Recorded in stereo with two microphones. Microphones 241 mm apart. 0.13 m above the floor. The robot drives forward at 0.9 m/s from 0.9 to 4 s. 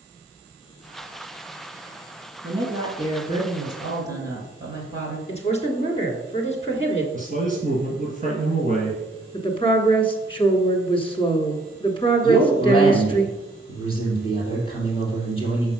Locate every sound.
2.4 s a woman speaking: 20° right (ahead or behind), 1.7 m; by 5.2 s 15° right (ahead or behind), 2.5 m
5.3 s a woman speaking: 25° left (ahead or behind), 1.8 m
7.1 s a man speaking: 30° right (ahead or behind), 2.5 m
9.3 s a woman speaking: 20° left (ahead or behind), 1.2 m
12.2 s a man speaking: 25° left (ahead or behind), 3.5 m